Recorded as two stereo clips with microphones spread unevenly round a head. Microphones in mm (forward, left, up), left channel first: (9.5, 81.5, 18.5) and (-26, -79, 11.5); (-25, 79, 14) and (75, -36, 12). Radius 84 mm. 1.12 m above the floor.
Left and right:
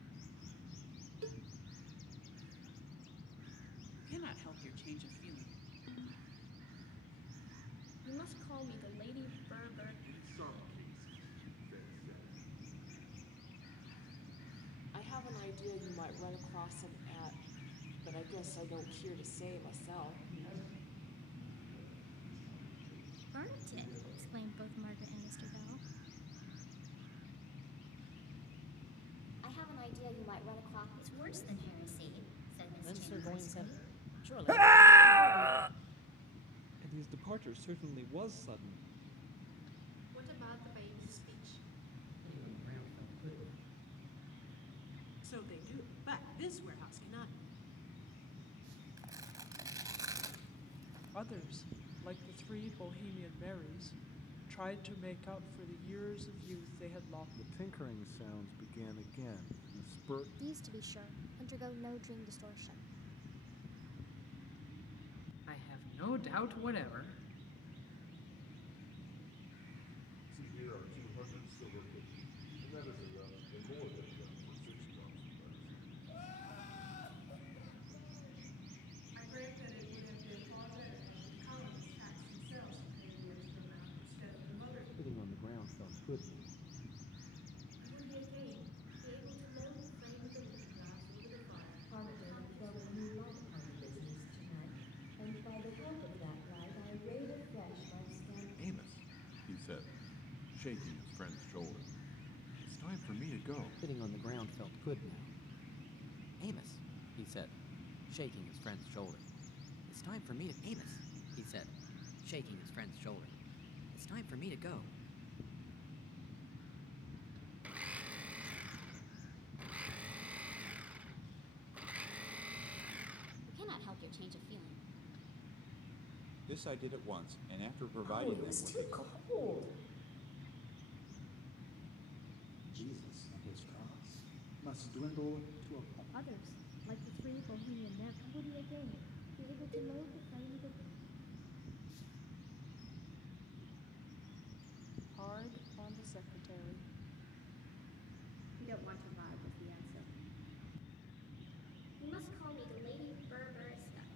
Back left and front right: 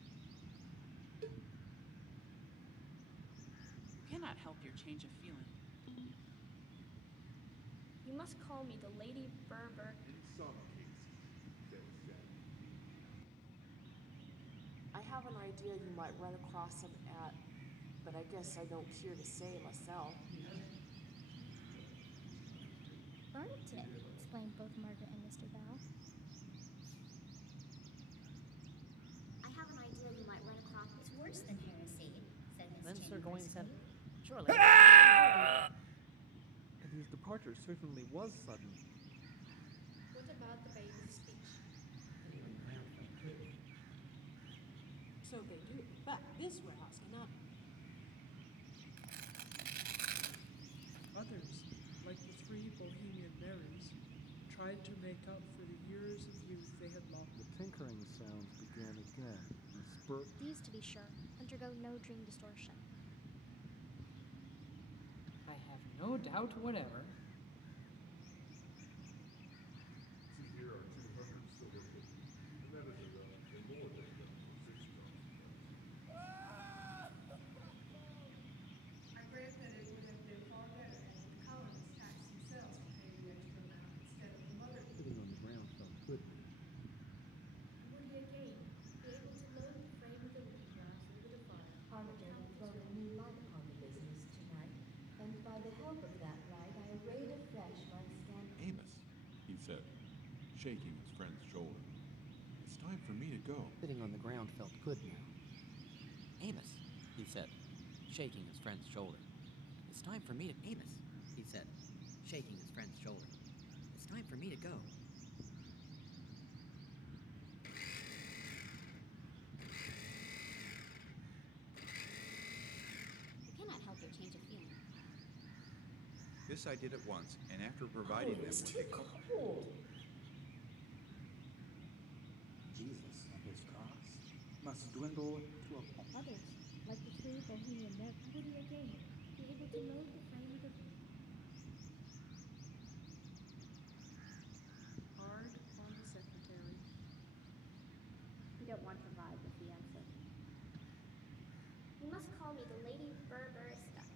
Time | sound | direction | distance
1.2 | a cowbell | 95° right | 0.5 m
4.0 | a woman speaking | 35° left | 2.5 m
5.9 | a ringtone | 95° left | 1.4 m
8.1 | a woman speaking | 40° left | 2.5 m
10.0 | a man speaking | 90° right | 2.5 m
14.9 | a woman speaking | 20° left | 3 m
20.3 | a man speaking | 30° right | 9 m
23.3 | a woman speaking | 120° right | 1.1 m
29.4 | a woman speaking | 135° left | 3.5 m
31.0 | a woman speaking | 95° left | 5.5 m
32.8 | a man speaking | 30° left | 1.0 m
34.5 | a scream | 35° right | 0.7 m
36.8 | a man speaking | 120° right | 0.6 m
40.1 | a woman speaking | 95° right | 4.5 m
42.2 | a man speaking | 75° right | 6.5 m
45.2 | a woman speaking | 70° left | 3.5 m
49.0 | tearing paper | 30° right | 1.8 m
51.1 | a woman speaking | 165° left | 1.7 m
57.4 | a man speaking | 130° left | 0.6 m
60.4 | a woman speaking | 145° right | 0.7 m
65.5 | a man speaking | 75° left | 2.5 m
70.3 | a man speaking | 125° left | 5 m
76.1 | crying | 25° left | 4.5 m
79.2 | a woman speaking | 85° right | 10 m
85.0 | a man speaking | 135° left | 1.3 m
87.8 | a woman speaking | 85° right | 6.5 m
91.9 | a woman speaking | 15° left | 6.5 m
98.6 | a man speaking | 5° right | 1.5 m
103.8 | a man speaking | 10° left | 1.2 m
106.4 | a man speaking | 10° left | 0.6 m
110.6 | a man speaking | 110° left | 1.3 m
117.6 | a blender | 175° left | 0.6 m
123.5 | a woman speaking | 165° right | 2.0 m
126.5 | a man speaking | 45° right | 1.1 m
128.1 | a woman speaking | 5° left | 5 m
132.7 | a man speaking | 20° left | 2 m
136.1 | a woman speaking | 90° left | 1.0 m
138.2 | a woman speaking | 30° right | 2.5 m
139.7 | a cowbell | 155° right | 2.5 m
145.1 | a woman speaking | 145° left | 2.0 m
148.6 | a woman speaking | 130° right | 2.5 m
152.0 | a woman speaking | 45° left | 4 m